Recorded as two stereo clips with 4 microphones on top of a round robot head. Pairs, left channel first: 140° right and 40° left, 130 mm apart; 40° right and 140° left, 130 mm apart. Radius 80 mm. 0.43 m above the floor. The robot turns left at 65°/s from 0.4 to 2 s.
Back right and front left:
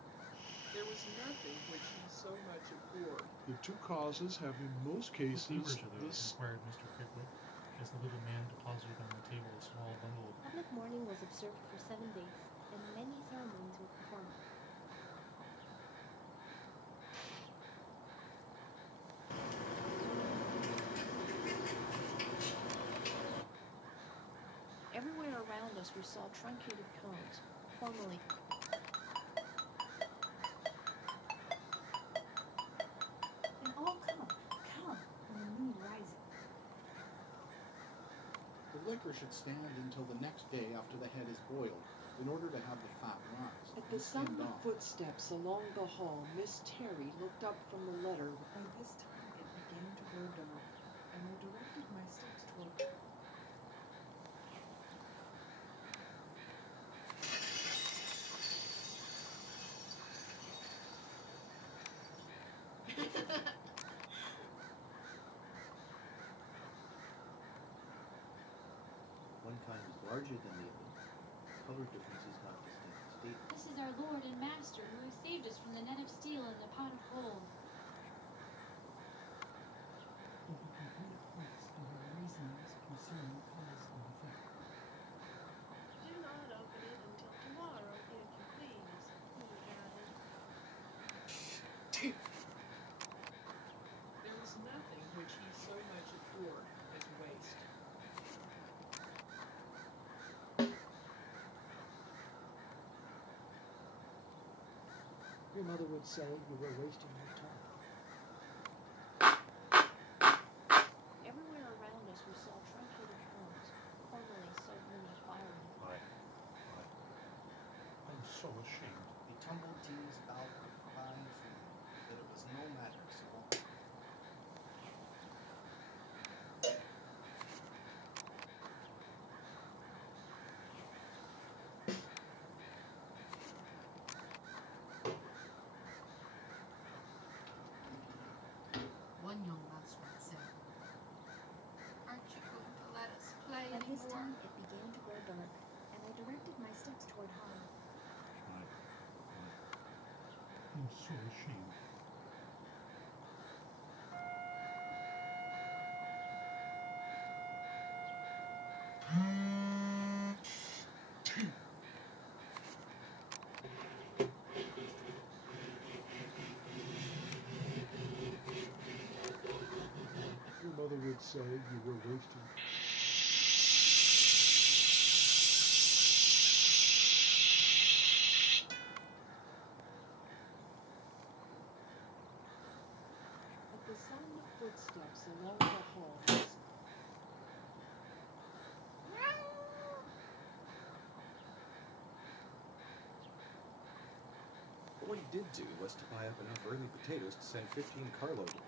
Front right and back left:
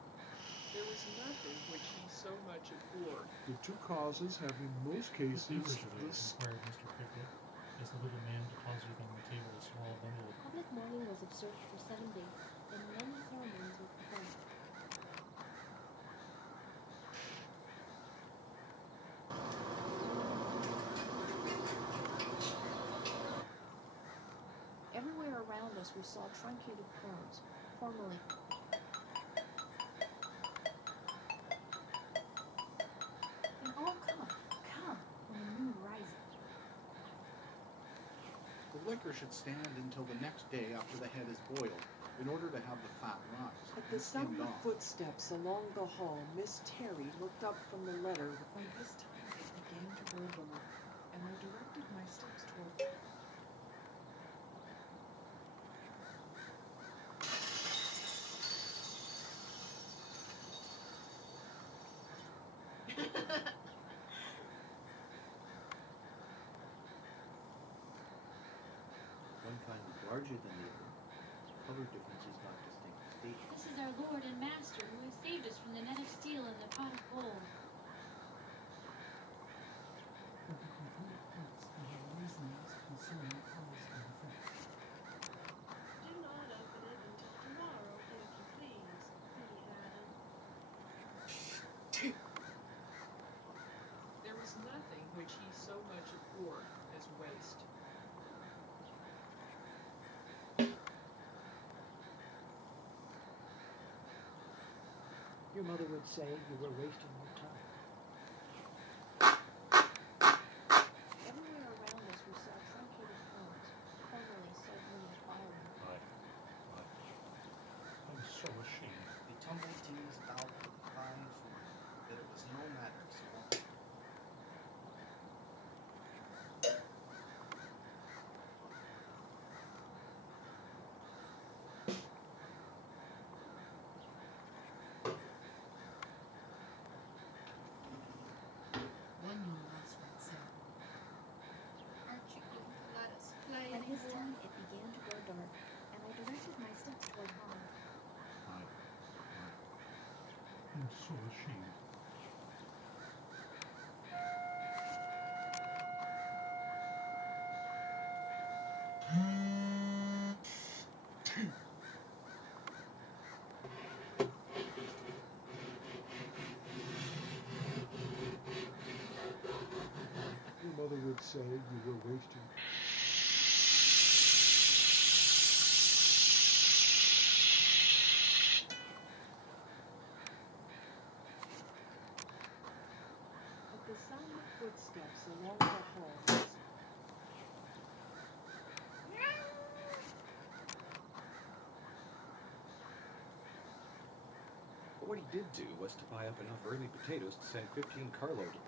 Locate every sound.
0.7 s a woman speaking: 140° left, 0.8 m; by 3.4 s 60° left, 0.8 m
3.5 s a man speaking: 140° left, 0.7 m
5.3 s a man speaking: 120° left, 2 m
10.4 s a woman speaking: 40° right, 0.9 m
17.1 s an explosion: 120° left, 0.9 m
19.3 s a bird: 160° right, 0.7 m
24.9 s a woman speaking: 125° left, 0.8 m
28.3 s a ringtone: 55° right, 1.4 m
33.6 s a woman speaking: 80° left, 1.2 m
38.7 s a man speaking: 120° right, 1.1 m
43.8 s a woman speaking: 20° left, 1.2 m
48.5 s a woman speaking: 65° left, 1.1 m
52.8 s a cowbell: 125° right, 0.5 m
57.2 s dishes clattering: 150° right, 1.5 m
62.9 s laughter: 40° left, 2 m
69.4 s a man speaking: 170° right, 1.2 m
73.5 s a woman speaking: 170° left, 1.6 m
80.5 s a man speaking: 155° right, 1.6 m
86.0 s a woman speaking: 125° left, 2.0 m
91.3 s breathing: 125° left, 1.2 m
94.2 s a woman speaking: 50° left, 2 m
100.6 s a snare drum: 160° left, 0.8 m
105.5 s a man speaking: 150° right, 0.9 m
109.2 s a clap: 110° left, 0.9 m
111.2 s a woman speaking: 125° left, 0.8 m
115.8 s a man speaking: 100° left, 1.5 m
119.3 s a man speaking: straight behind, 1.7 m
123.5 s a clap: 100° left, 1.2 m
126.6 s a cowbell: 30° right, 1.1 m
131.9 s a snare drum: 165° right, 1.2 m
135.1 s hammering: 35° left, 1.9 m
137.5 s a drawer: 140° right, 1.2 m
139.2 s a woman speaking: 120° left, 2 m
143.7 s a woman speaking: 10° left, 0.7 m
148.5 s a man speaking: 40° left, 2.0 m
154.1 s a flute: 65° left, 0.7 m
159.0 s a phone buzzing: 120° left, 2 m
160.4 s breathing: 70° left, 0.6 m
163.6 s cutlery clinking: 50° left, 1.0 m
170.6 s a man speaking: straight ahead, 0.8 m
172.6 s frying: 70° left, 1.1 m
178.7 s a guitar: 85° left, 1.7 m
183.7 s a woman speaking: 145° right, 0.9 m
185.6 s a door slam: 20° left, 0.7 m
189.1 s a cat meowing: 20° right, 0.8 m
195.0 s a man speaking: 80° left, 0.9 m